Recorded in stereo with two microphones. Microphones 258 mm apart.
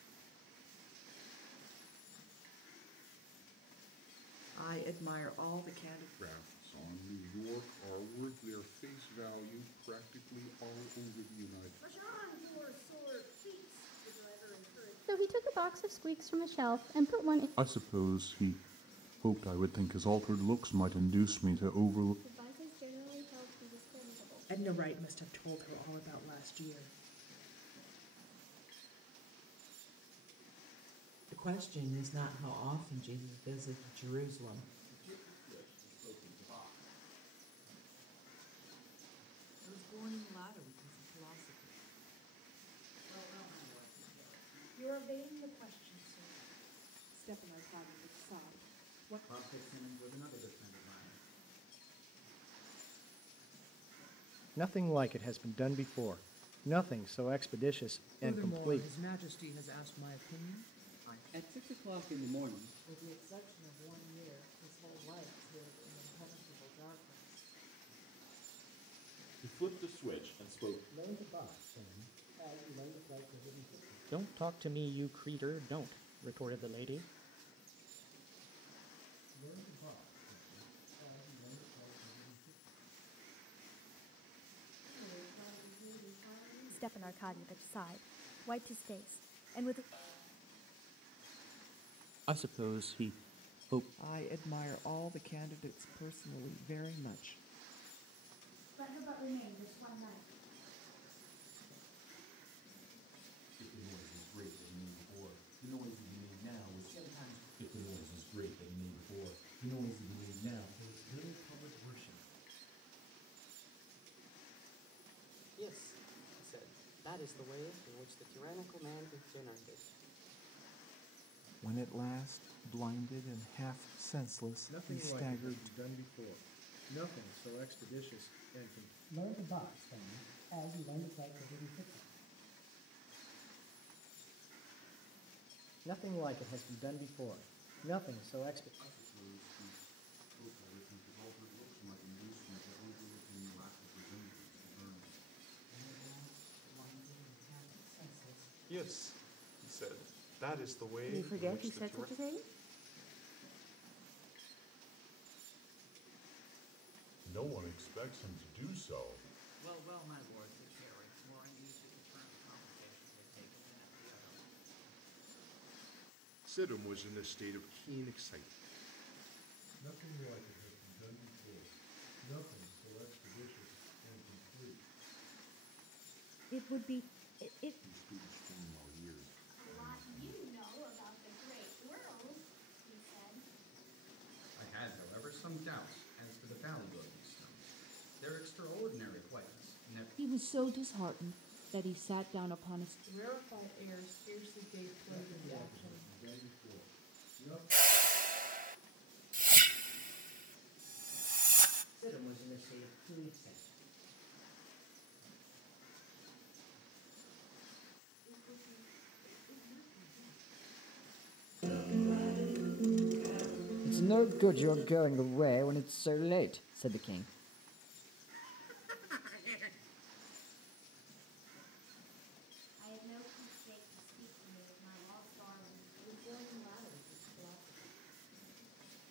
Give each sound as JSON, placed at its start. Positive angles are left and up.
{"t": 4.5, "sound": "a woman speaking", "side_deg": 50, "distance_m": 1.2}
{"t": 6.2, "sound": "a man speaking", "side_deg": 40, "distance_m": 1.5}
{"t": 11.8, "sound": "a woman speaking", "side_deg": 60, "distance_m": 2.5}
{"t": 15.1, "sound": "a woman speaking", "side_deg": -15, "distance_m": 0.5}
{"t": 17.6, "sound": "a man speaking", "side_deg": -15, "distance_m": 0.6}
{"t": 22.2, "sound": "a woman speaking", "side_deg": -20, "distance_m": 2.0}
{"t": 24.5, "sound": "a woman speaking", "side_deg": 50, "distance_m": 1.7}
{"t": 31.3, "sound": "a woman speaking", "side_deg": -30, "distance_m": 2.5}
{"t": 34.9, "sound": "a man speaking", "side_deg": 55, "distance_m": 8.5}
{"t": 39.6, "sound": "a woman speaking", "side_deg": 10, "distance_m": 3.0}
{"t": 43.1, "sound": "a woman speaking", "side_deg": 70, "distance_m": 9.5}
{"t": 44.8, "sound": "a woman speaking", "side_deg": 30, "distance_m": 5.0}
{"t": 47.1, "sound": "a woman speaking", "side_deg": -35, "distance_m": 1.7}
{"t": 49.3, "sound": "a man speaking", "side_deg": 75, "distance_m": 3.0}
{"t": 54.6, "sound": "a man speaking", "side_deg": 5, "distance_m": 0.5}
{"t": 58.2, "sound": "a woman speaking", "side_deg": 45, "distance_m": 1.2}
{"t": 61.3, "sound": "a man speaking", "side_deg": -35, "distance_m": 1.5}
{"t": 62.9, "sound": "a woman speaking", "side_deg": 15, "distance_m": 3.0}
{"t": 69.4, "sound": "a man speaking", "side_deg": 25, "distance_m": 1.9}
{"t": 70.9, "sound": "a man speaking", "side_deg": -35, "distance_m": 2.5}
{"t": 74.1, "sound": "a man speaking", "side_deg": -15, "distance_m": 0.7}
{"t": 79.3, "sound": "a man speaking", "side_deg": 80, "distance_m": 4.5}
{"t": 84.9, "sound": "a woman speaking", "side_deg": 70, "distance_m": 4.0}
{"t": 86.7, "sound": "a woman speaking", "side_deg": 5, "distance_m": 0.5}
{"t": 89.9, "sound": "a snare drum", "side_deg": 25, "distance_m": 5.5}
{"t": 92.3, "sound": "a man speaking", "side_deg": -25, "distance_m": 0.5}
{"t": 94.0, "sound": "a woman speaking", "side_deg": 35, "distance_m": 0.5}
{"t": 98.8, "sound": "a woman speaking", "side_deg": 70, "distance_m": 6.5}
{"t": 103.6, "sound": "a man speaking", "side_deg": 45, "distance_m": 6.0}
{"t": 107.6, "sound": "a man speaking", "side_deg": 20, "distance_m": 6.0}
{"t": 110.8, "sound": "a man speaking", "side_deg": 65, "distance_m": 5.5}
{"t": 115.6, "sound": "a man speaking", "side_deg": 15, "distance_m": 2.0}
{"t": 121.6, "sound": "a man speaking", "side_deg": 10, "distance_m": 0.7}
{"t": 124.7, "sound": "a man speaking", "side_deg": 55, "distance_m": 1.8}
{"t": 129.1, "sound": "a man speaking", "side_deg": 30, "distance_m": 4.5}
{"t": 135.8, "sound": "a man speaking", "side_deg": 15, "distance_m": 1.6}
{"t": 138.8, "sound": "a man speaking", "side_deg": 65, "distance_m": 9.0}
{"t": 145.7, "sound": "a man speaking", "side_deg": 45, "distance_m": 6.0}
{"t": 148.7, "sound": "a man speaking", "side_deg": -5, "distance_m": 3.0}
{"t": 151.1, "sound": "a woman speaking", "side_deg": -10, "distance_m": 1.0}
{"t": 157.2, "sound": "a man speaking", "side_deg": 20, "distance_m": 2.5}
{"t": 159.6, "sound": "a woman speaking", "side_deg": 75, "distance_m": 3.0}
{"t": 166.5, "sound": "a man speaking", "side_deg": -60, "distance_m": 1.2}
{"t": 169.8, "sound": "a man speaking", "side_deg": 60, "distance_m": 4.5}
{"t": 176.5, "sound": "a woman speaking", "side_deg": 30, "distance_m": 0.6}
{"t": 177.8, "sound": "a man speaking", "side_deg": 15, "distance_m": 1.6}
{"t": 179.4, "sound": "a woman speaking", "side_deg": 40, "distance_m": 7.5}
{"t": 184.6, "sound": "a man speaking", "side_deg": 80, "distance_m": 4.0}
{"t": 190.2, "sound": "a woman speaking", "side_deg": -20, "distance_m": 0.7}
{"t": 193.1, "sound": "a woman speaking", "side_deg": 55, "distance_m": 4.0}
{"t": 195.1, "sound": "a man speaking", "side_deg": 60, "distance_m": 10.0}
{"t": 197.7, "sound": "a whoosh", "side_deg": -35, "distance_m": 0.7}
{"t": 201.9, "sound": "a man speaking", "side_deg": 75, "distance_m": 4.0}
{"t": 208.2, "sound": "a woman speaking", "side_deg": 80, "distance_m": 2.5}
{"t": 211.6, "sound": "a guitar", "side_deg": -30, "distance_m": 3.0}
{"t": 213.8, "sound": "a man speaking", "side_deg": 20, "distance_m": 0.5}
{"t": 218.3, "sound": "laughter", "side_deg": 55, "distance_m": 1.6}
{"t": 222.8, "sound": "a woman speaking", "side_deg": 80, "distance_m": 6.5}
{"t": 226.0, "sound": "a woman speaking", "side_deg": 35, "distance_m": 4.5}